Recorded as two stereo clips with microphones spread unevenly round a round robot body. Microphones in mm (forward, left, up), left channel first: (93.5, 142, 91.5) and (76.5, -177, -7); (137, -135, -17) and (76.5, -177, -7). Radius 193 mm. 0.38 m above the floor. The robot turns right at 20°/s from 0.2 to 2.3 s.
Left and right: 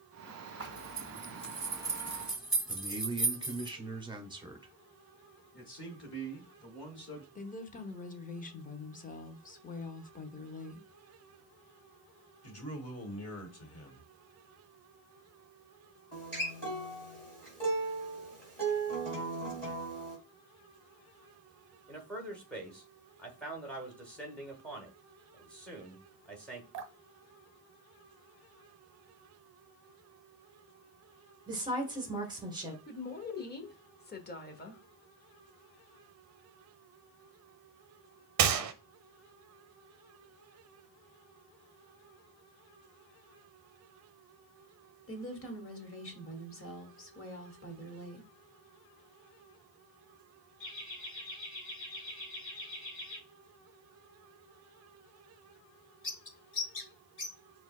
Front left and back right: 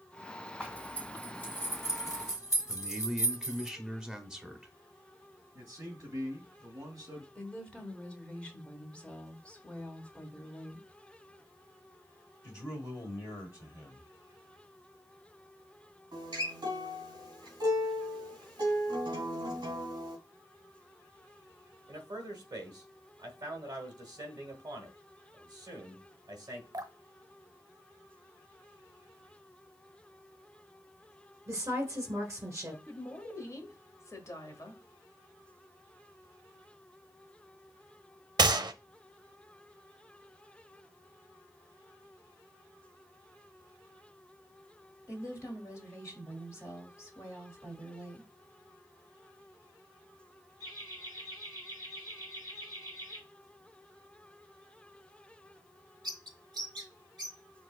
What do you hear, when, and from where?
0.6 s a zipper: 45° right, 1.8 m; by 3.7 s 10° right, 1.8 m
2.7 s a man speaking: 60° right, 1.3 m
5.5 s a man speaking: 150° left, 1.7 m
7.3 s a woman speaking: 10° left, 0.9 m
12.4 s a man speaking: 40° left, 1.9 m
16.1 s a guitar: straight behind, 2.5 m
21.9 s a man speaking: 170° right, 1.1 m
26.7 s dripping: 115° right, 0.7 m
31.5 s a woman speaking: 125° right, 1.5 m
32.9 s a woman speaking: 20° left, 1.2 m
38.4 s a gunshot: 115° right, 0.7 m
45.1 s a woman speaking: 30° left, 1.6 m
50.6 s laughter: 145° left, 3 m
56.0 s a bird: 150° left, 2.5 m